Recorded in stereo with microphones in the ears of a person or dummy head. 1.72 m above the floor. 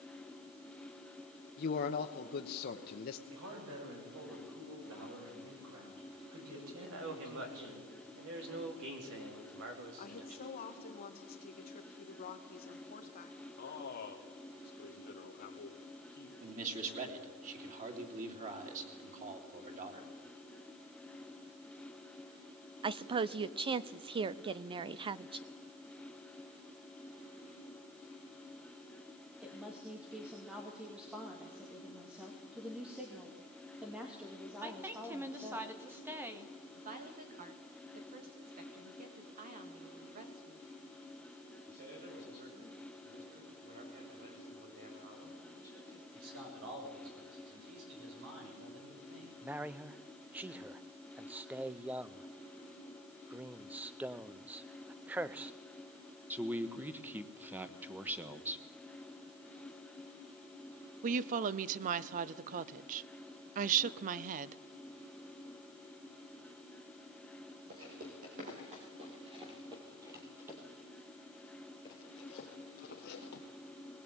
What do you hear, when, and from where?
1.6 s a man speaking: 45° left (ahead or behind), 1.1 m
3.3 s a man speaking: 90° right, 8.5 m
6.8 s a man speaking: 65° right (ahead or behind), 3.5 m
10.0 s a woman speaking: 50° left (ahead or behind), 2.5 m
13.6 s a man speaking: 55° left (ahead or behind), 2.5 m
16.4 s a man speaking: 45° right (ahead or behind), 3 m
22.8 s a woman speaking: 20° right (ahead or behind), 0.5 m
29.4 s a woman speaking: centre (ahead or behind), 2 m
34.6 s a woman speaking: 5° right (ahead or behind), 1.2 m
36.8 s a woman speaking: 35° right (ahead or behind), 2.5 m
41.7 s a man speaking: 40° right (ahead or behind), 8 m
46.1 s a man speaking: 70° right (ahead or behind), 6.5 m
49.4 s a man speaking: 10° right (ahead or behind), 0.5 m
56.3 s a man speaking: 15° right (ahead or behind), 1.2 m
61.0 s a woman speaking: 45° right (ahead or behind), 0.7 m
67.7 s footsteps: 35° right (ahead or behind), 4.5 m; by 73.4 s 55° left (ahead or behind), 3 m